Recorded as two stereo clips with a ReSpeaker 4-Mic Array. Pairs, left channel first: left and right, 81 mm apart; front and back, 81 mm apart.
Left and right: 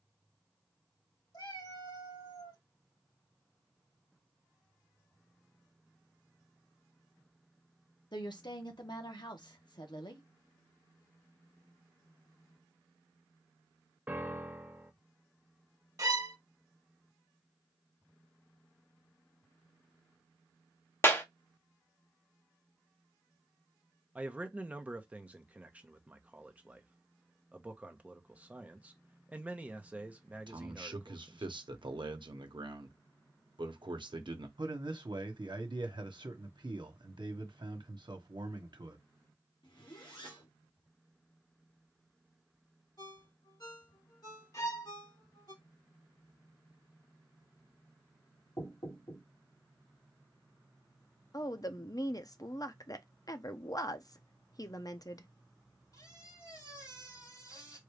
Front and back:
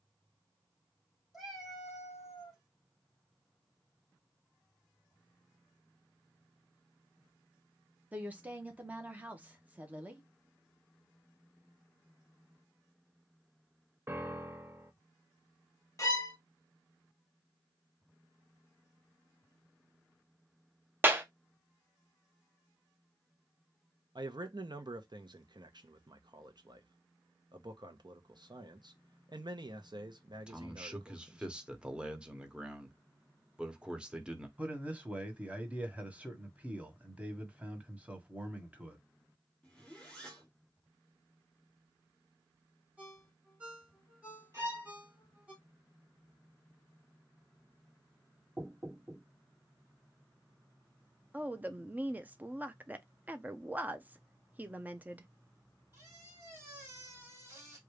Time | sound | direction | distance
1.3 | a cat meowing | 90° left | 2.0 m
8.1 | a woman speaking | 110° left | 0.9 m
14.1 | a piano | 145° right | 0.7 m
16.0 | a violin | 50° right | 0.7 m
21.0 | a clap | 130° left | 0.7 m
24.1 | a man speaking | 160° right | 0.7 m
30.5 | a man speaking | 100° right | 0.8 m
34.6 | a man speaking | 105° right | 1.0 m
39.6 | a zipper | 80° left | 2 m
43.0 | a ringtone | 110° left | 1.7 m
44.5 | a violin | 130° left | 1.8 m
48.6 | knocking | 115° left | 2.0 m
51.3 | a woman speaking | 115° left | 0.5 m
55.9 | a squeak | 120° left | 2.5 m